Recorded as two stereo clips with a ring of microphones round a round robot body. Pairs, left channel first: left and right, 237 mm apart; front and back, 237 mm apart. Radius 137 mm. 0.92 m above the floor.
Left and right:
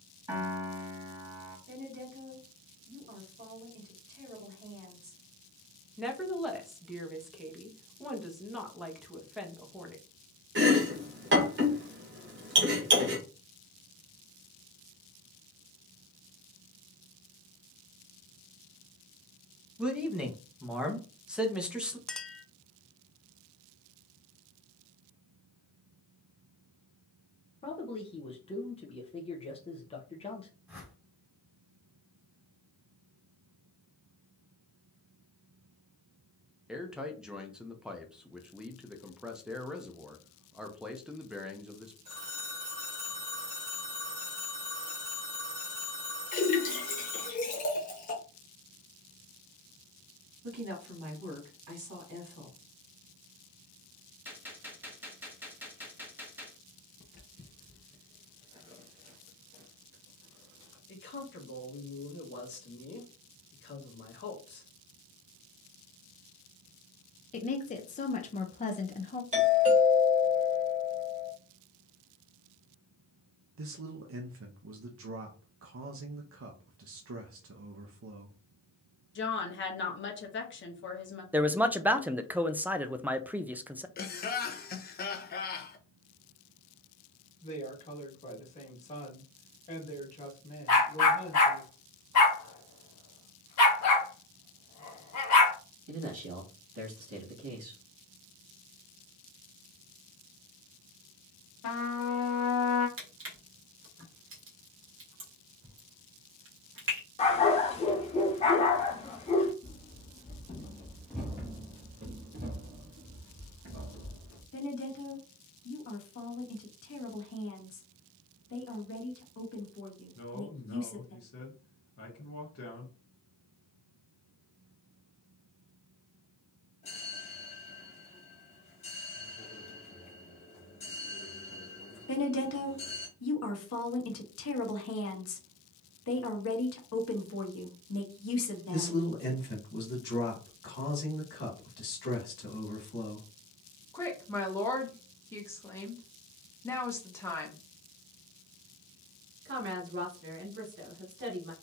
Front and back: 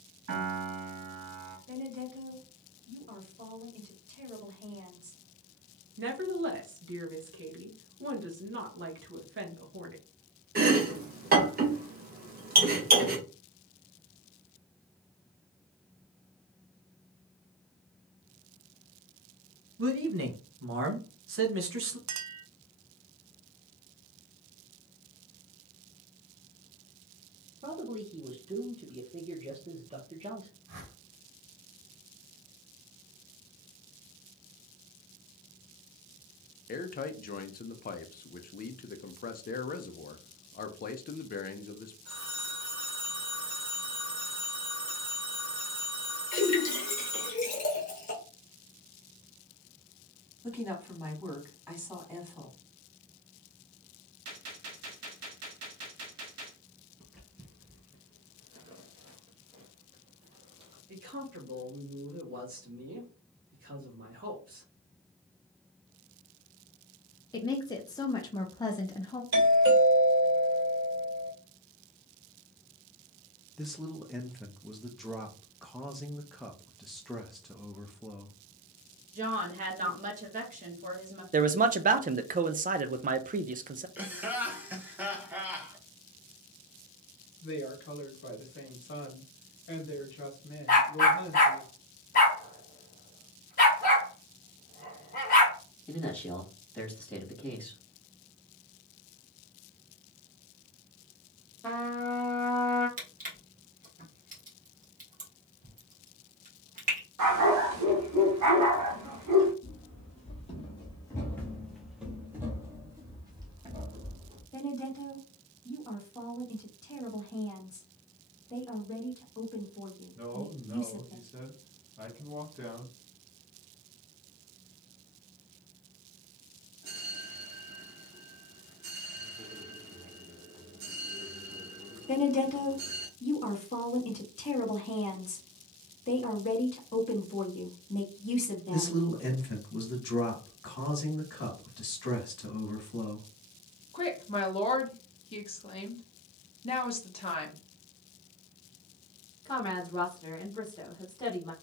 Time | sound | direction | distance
0.3 | a piano | 160° right | 1.9 m
1.7 | a woman speaking | 135° right | 2 m
6.0 | a woman speaking | straight behind | 1.1 m
10.6 | chopping | 130° right | 1.4 m
19.8 | a man speaking | 175° right | 1.0 m
22.1 | a clink | 175° left | 0.5 m
27.6 | a man speaking | 135° left | 0.9 m
30.7 | a whoosh | 170° right | 1.7 m
36.7 | a man speaking | 5° right | 0.6 m
42.0 | a phone ringing | 150° right | 1.9 m
46.3 | a splash | 45° left | 0.7 m
50.4 | a woman speaking | 95° right | 2 m
54.2 | a gunshot | 170° right | 1.1 m
57.0 | footsteps | 90° left | 1.0 m
60.9 | a man speaking | 130° left | 1.6 m
67.3 | a woman speaking | 60° left | 0.6 m
69.3 | a doorbell | 145° right | 2.5 m
73.6 | a man speaking | 90° right | 0.6 m
79.2 | a woman speaking | 125° left | 1.3 m
81.3 | a man speaking | 170° right | 0.5 m
84.0 | laughter | 100° left | 0.9 m
87.4 | a woman speaking | 30° left | 1.4 m
90.7 | a dog barking | 60° left | 1.3 m
95.9 | a man speaking | 85° right | 1.7 m
101.6 | a trumpet | 85° left | 1.0 m
103.0 | crushing | 125° right | 1.9 m
107.2 | a dog barking | 150° left | 1.0 m
109.6 | running footsteps | 55° left | 1.3 m
114.5 | a woman speaking | 75° left | 1.6 m
120.2 | a man speaking | 100° left | 1.3 m
126.8 | a bell | 150° left | 1.5 m
132.1 | a woman speaking | 65° left | 1.1 m
138.7 | a man speaking | 45° left | 1.6 m
143.9 | a woman speaking | 25° left | 0.8 m
149.4 | a woman speaking | 70° right | 1.1 m